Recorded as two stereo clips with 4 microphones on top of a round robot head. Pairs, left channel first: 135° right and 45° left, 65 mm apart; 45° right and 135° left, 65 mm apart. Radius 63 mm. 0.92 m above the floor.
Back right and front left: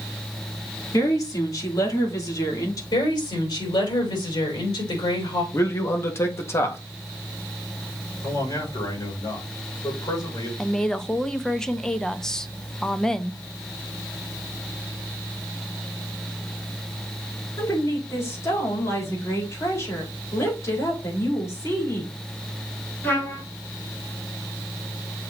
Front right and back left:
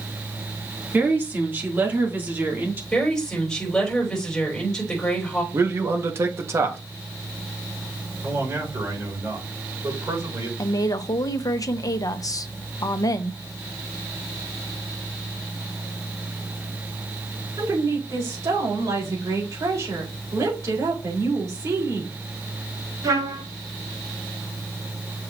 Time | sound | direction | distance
0.9 | a woman speaking | 165° right | 2.5 m
2.9 | a woman speaking | 130° right | 3.5 m
5.5 | a man speaking | straight behind | 1.6 m
8.2 | a man speaking | 170° right | 6 m
10.6 | a woman speaking | 55° right | 0.9 m
17.6 | a woman speaking | 175° left | 4.5 m
23.0 | a trumpet | 165° left | 3.5 m